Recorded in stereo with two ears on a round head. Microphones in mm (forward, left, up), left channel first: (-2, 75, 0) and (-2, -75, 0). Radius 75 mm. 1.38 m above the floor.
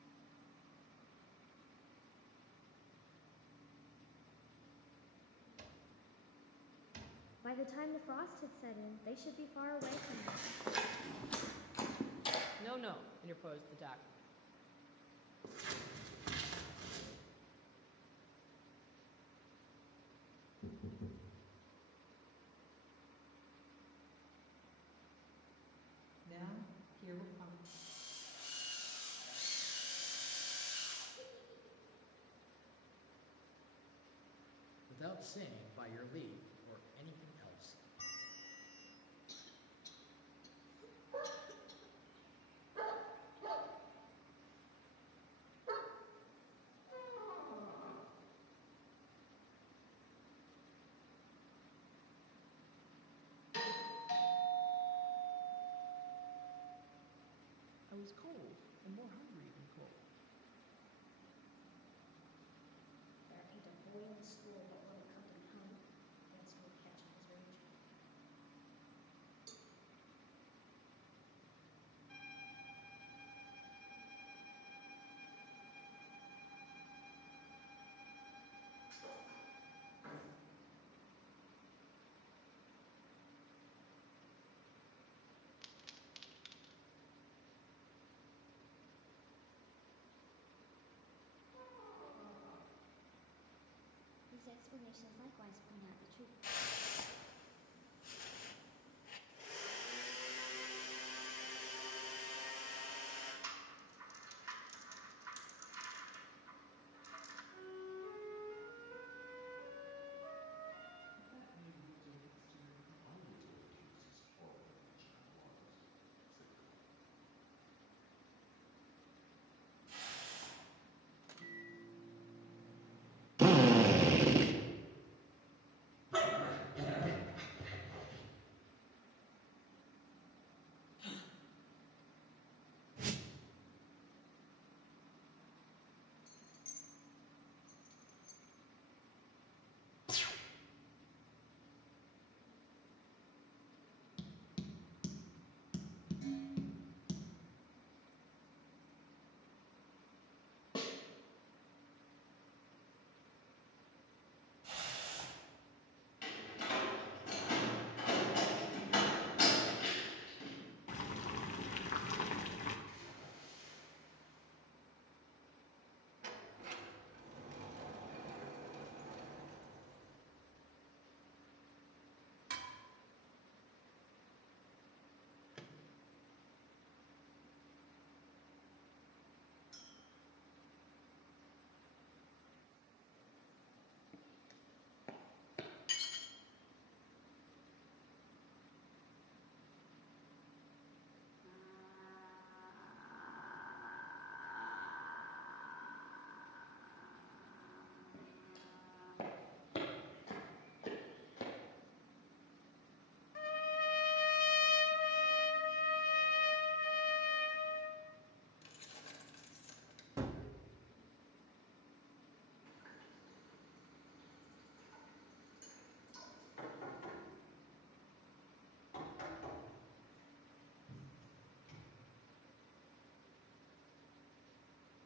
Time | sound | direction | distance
5.6 | an alarm clock | 50° right (ahead or behind) | 1.4 m
7.4 | a woman speaking | 60° left (ahead or behind) | 0.5 m
9.8 | footsteps | 15° right (ahead or behind) | 3 m
12.6 | a woman speaking | 5° right (ahead or behind) | 0.8 m
15.4 | scissors | 80° right | 1.8 m
20.6 | knocking | 75° left (ahead or behind) | 1.0 m
26.2 | a woman speaking | 30° right (ahead or behind) | 2 m
27.6 | a drill | 35° left (ahead or behind) | 4.5 m
31.2 | a giggle | 30° left (ahead or behind) | 2.5 m
34.9 | a man speaking | 80° left | 1.1 m
38.0 | a bell | 40° left (ahead or behind) | 2.0 m
39.3 | a cough | 20° left (ahead or behind) | 1.5 m
41.1 | a dog barking | 35° right (ahead or behind) | 1.6 m
46.9 | a squeak | 65° left (ahead or behind) | 1.3 m
53.5 | a doorbell | 85° left | 4 m
57.9 | a woman speaking | 60° right (ahead or behind) | 0.7 m
63.3 | a woman speaking | 60° left (ahead or behind) | 1.8 m
69.5 | a cowbell | 70° right (ahead or behind) | 1.0 m
72.1 | a violin | 5° left (ahead or behind) | 1.8 m
78.9 | a thud | 15° right (ahead or behind) | 5 m
85.6 | a pop | centre (ahead or behind) | 1.0 m
91.5 | a squeak | 25° left (ahead or behind) | 3.5 m
94.3 | a woman speaking | 25° right (ahead or behind) | 1.2 m
96.4 | a whoosh | 55° left (ahead or behind) | 0.8 m
99.3 | a blender | 45° left (ahead or behind) | 4.5 m
103.4 | a rattle | 15° right (ahead or behind) | 1.5 m
107.5 | a flute | 30° right (ahead or behind) | 4.5 m
111.2 | a woman speaking | 15° right (ahead or behind) | 7 m
113.0 | a man speaking | 80° left | 4.5 m
119.9 | a whoosh | 60° right (ahead or behind) | 3 m
121.2 | a microwave | 15° right (ahead or behind) | 0.8 m
123.4 | a drill | 15° right (ahead or behind) | 1.1 m
126.1 | a dog barking | 5° right (ahead or behind) | 4.5 m
131.0 | a gasp | 30° left (ahead or behind) | 0.9 m
133.0 | a whoosh | 50° right (ahead or behind) | 0.8 m
136.3 | keys jangling | 30° left (ahead or behind) | 1.5 m
140.1 | a gunshot | 30° left (ahead or behind) | 1.0 m
144.2 | tapping | 30° left (ahead or behind) | 1.2 m
146.2 | dishes clattering | 80° left | 6 m
150.8 | a snare drum | 30° left (ahead or behind) | 1.9 m
154.6 | a whoosh | 40° right (ahead or behind) | 2.0 m
156.2 | a door slam | 55° left (ahead or behind) | 5 m
160.9 | boiling | 45° left (ahead or behind) | 0.9 m
162.9 | a splash | 60° left (ahead or behind) | 4 m
166.2 | a sliding door | 45° right (ahead or behind) | 1.5 m
172.5 | dishes clattering | 65° right (ahead or behind) | 1.3 m
175.6 | a microwave | 5° right (ahead or behind) | 0.9 m
179.7 | a clink | 5° left (ahead or behind) | 5 m
184.1 | footsteps | 15° left (ahead or behind) | 1.4 m
185.9 | dishes clattering | 60° left (ahead or behind) | 0.8 m
191.4 | frying | 15° left (ahead or behind) | 2.5 m
198.1 | footsteps | 25° left (ahead or behind) | 4.5 m
203.3 | a trumpet | 55° left (ahead or behind) | 0.7 m
208.6 | keys jangling | 40° left (ahead or behind) | 1.3 m
210.2 | a gunshot | 20° right (ahead or behind) | 0.9 m
212.7 | a running tap | 10° right (ahead or behind) | 7.5 m
216.6 | knocking | 50° left (ahead or behind) | 4 m
220.9 | a cupboard door | 35° left (ahead or behind) | 3 m